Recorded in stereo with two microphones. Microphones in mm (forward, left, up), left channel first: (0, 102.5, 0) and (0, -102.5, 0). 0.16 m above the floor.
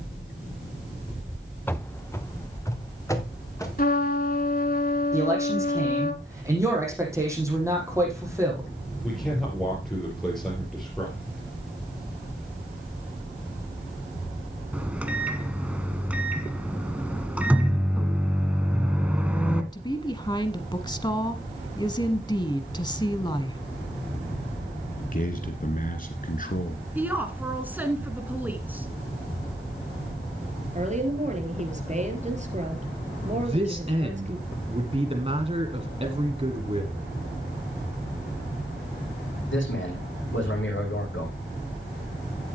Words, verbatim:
The elections came, and your expectations were not quite fulfilled. We cannot walk to the place I have described. To be behind a bookstall is indeed to see life. Gazed at the mass of control. Be off, or I'll send for the police. Early in the morning, he was bathed and scrubbed. Morally, this end would be the matter of every good will. This man was Ramiro Yorko.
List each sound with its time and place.
1.7 s running footsteps: 10° left (ahead or behind), 1.0 m; by 3.7 s 15° left (ahead or behind), 3.5 m
3.8 s a trumpet: 45° left (ahead or behind), 1.4 m
5.1 s a man speaking: 15° right (ahead or behind), 5.5 m
9.0 s a man speaking: centre (ahead or behind), 4 m
14.7 s a microwave: 5° right (ahead or behind), 1.2 m
19.7 s a woman speaking: 20° left (ahead or behind), 1.1 m
25.0 s a man speaking: 45° left (ahead or behind), 1.5 m
26.9 s a woman speaking: 10° right (ahead or behind), 2 m
30.8 s a woman speaking: 35° right (ahead or behind), 3.5 m
33.4 s a man speaking: 30° right (ahead or behind), 1.2 m
39.5 s a man speaking: 65° left (ahead or behind), 9 m